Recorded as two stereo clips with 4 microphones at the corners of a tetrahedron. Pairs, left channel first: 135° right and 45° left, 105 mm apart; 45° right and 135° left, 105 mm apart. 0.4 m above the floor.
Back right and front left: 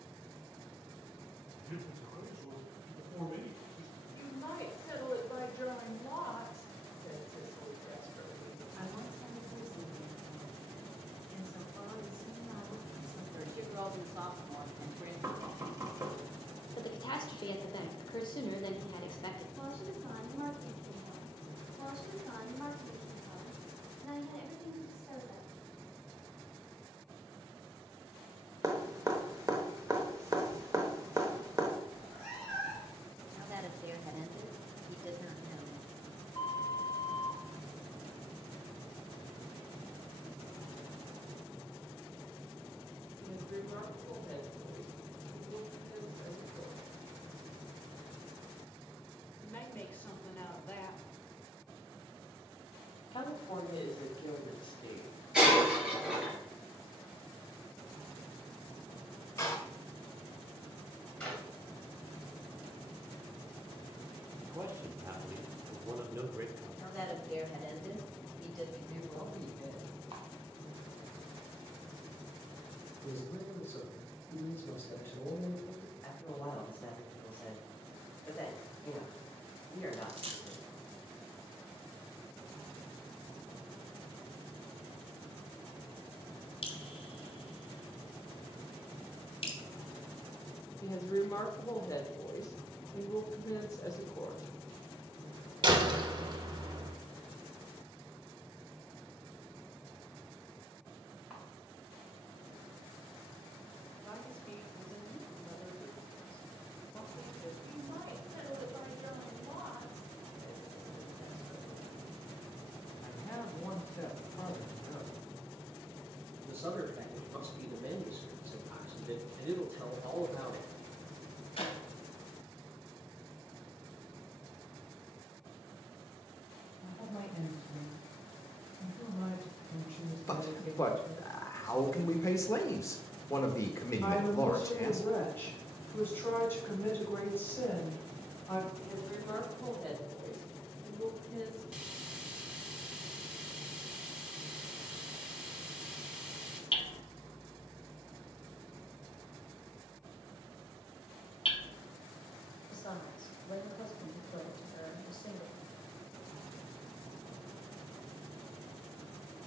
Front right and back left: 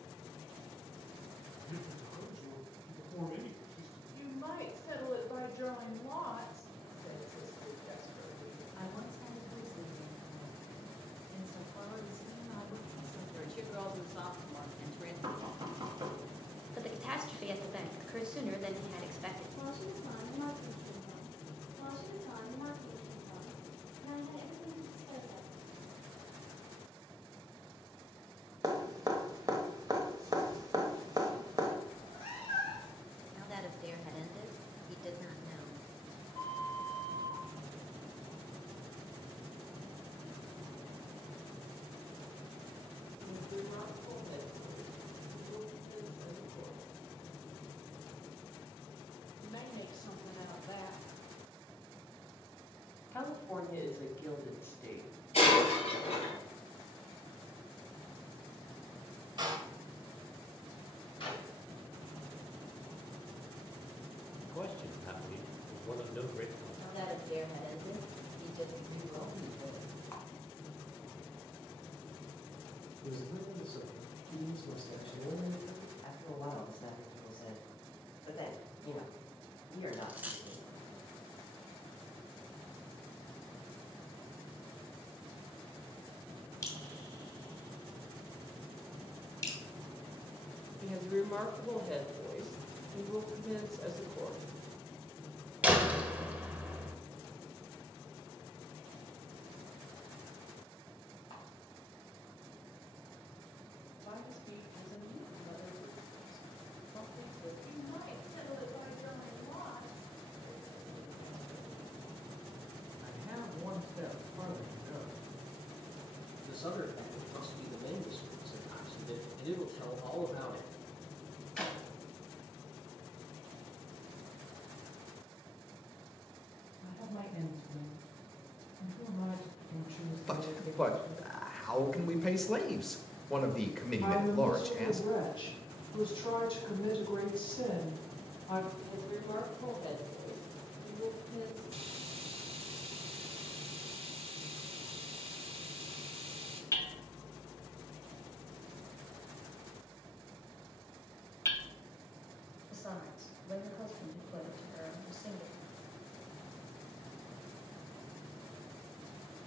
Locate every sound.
1.6 s a man speaking: 30° right, 1.8 m; by 4.0 s 20° left, 2.5 m
4.1 s a woman speaking: 85° right, 1.7 m
8.7 s a woman speaking: 20° right, 1.3 m
13.3 s a woman speaking: 35° left, 1.0 m
15.2 s knocking: 100° left, 1.0 m
16.8 s a woman speaking: 145° right, 1.0 m
19.6 s a woman speaking: 25° right, 3.5 m
21.8 s a woman speaking: 40° right, 3 m
28.6 s dripping: 95° left, 0.9 m
31.9 s a cat meowing: 30° right, 3 m
33.3 s a woman speaking: 55° left, 0.8 m
36.4 s a flute: 100° right, 1.0 m
43.2 s a woman speaking: 50° right, 3 m
49.4 s a woman speaking: 70° right, 1.1 m
53.1 s a woman speaking: 110° right, 1.8 m
55.3 s breaking glass: 35° right, 2.5 m
59.4 s a door slam: 170° left, 1.0 m
61.2 s a clap: 55° right, 2.5 m
64.4 s a man speaking: 15° left, 0.9 m
66.8 s a woman speaking: 45° right, 2 m
68.7 s a man speaking: 145° left, 1.6 m
70.1 s a camera shutter: 20° left, 1.5 m
73.0 s a man speaking: 70° right, 2 m
76.0 s a man speaking: 65° right, 2.5 m
79.9 s a dropped coin: 60° left, 0.9 m
86.6 s dripping: 105° right, 1.9 m
90.8 s a woman speaking: 130° right, 1.0 m
95.6 s a door slam: 65° left, 0.8 m
101.3 s a camera shutter: 40° right, 2.5 m
104.0 s a woman speaking: 60° right, 1.4 m
107.6 s a woman speaking: 10° right, 3 m
113.0 s a man speaking: 170° right, 1.2 m
116.5 s a man speaking: 20° right, 2.5 m
121.6 s a clap: 125° right, 1.7 m
126.8 s a woman speaking: 30° right, 2.5 m
130.3 s a man speaking: 130° right, 0.8 m
134.0 s a woman speaking: 65° right, 2 m
138.8 s a woman speaking: 40° right, 3 m
141.7 s frying: 125° left, 1.0 m
146.7 s hammering: 105° right, 0.9 m
152.7 s a woman speaking: 125° right, 1.7 m